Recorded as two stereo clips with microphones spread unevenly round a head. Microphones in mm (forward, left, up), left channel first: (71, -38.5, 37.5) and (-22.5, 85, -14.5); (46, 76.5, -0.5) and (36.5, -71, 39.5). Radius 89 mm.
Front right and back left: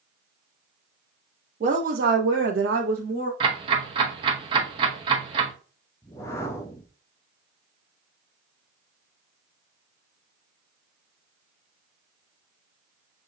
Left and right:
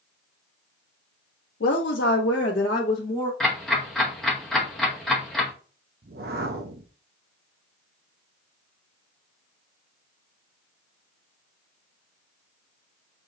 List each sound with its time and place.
1.6 s a woman speaking: 85° left, 0.9 m; by 3.3 s 150° left, 1.4 m
3.4 s ticking: 160° right, 0.8 m
6.0 s a whoosh: 125° right, 0.5 m